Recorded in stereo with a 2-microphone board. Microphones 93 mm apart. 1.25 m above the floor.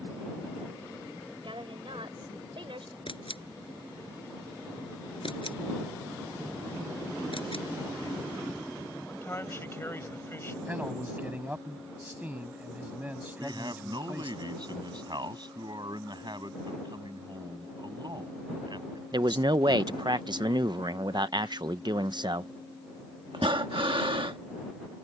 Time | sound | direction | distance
1.4 | a woman speaking | 70° right (ahead or behind) | ?
3.1 | a camera shutter | 80° left | ?
9.1 | a man speaking | 25° left (ahead or behind) | ?
10.7 | a man speaking | 20° right (ahead or behind) | ?
13.4 | a man speaking | 55° right (ahead or behind) | ?
19.1 | a man speaking | 55° right (ahead or behind) | ?
23.3 | breathing | 70° right (ahead or behind) | ?